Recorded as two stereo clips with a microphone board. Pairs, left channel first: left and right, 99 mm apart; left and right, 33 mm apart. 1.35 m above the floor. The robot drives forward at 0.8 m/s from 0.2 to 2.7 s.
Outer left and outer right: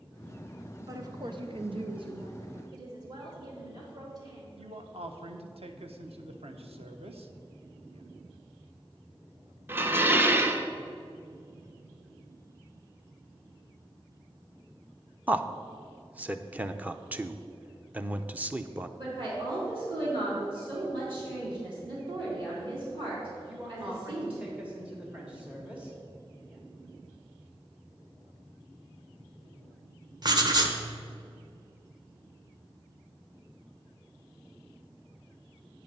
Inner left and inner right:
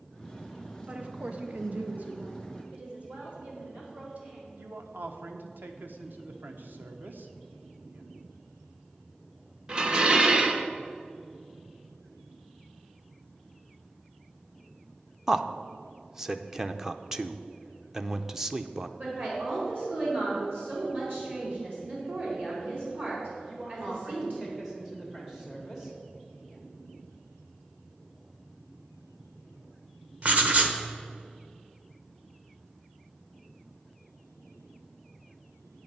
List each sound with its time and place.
0.8 s a woman speaking: 35° right (ahead or behind), 1.1 m; by 2.6 s 40° right (ahead or behind), 0.9 m
2.7 s a woman speaking: 45° right (ahead or behind), 3 m
4.5 s a man speaking: 80° right, 0.9 m
9.7 s dishes clattering: 25° right (ahead or behind), 0.6 m
15.3 s a man speaking: 15° right (ahead or behind), 0.5 m
19.0 s a woman speaking: 65° right (ahead or behind), 3.5 m
23.4 s a man speaking: 10° right (ahead or behind), 2.5 m
30.2 s writing: 45° right (ahead or behind), 0.9 m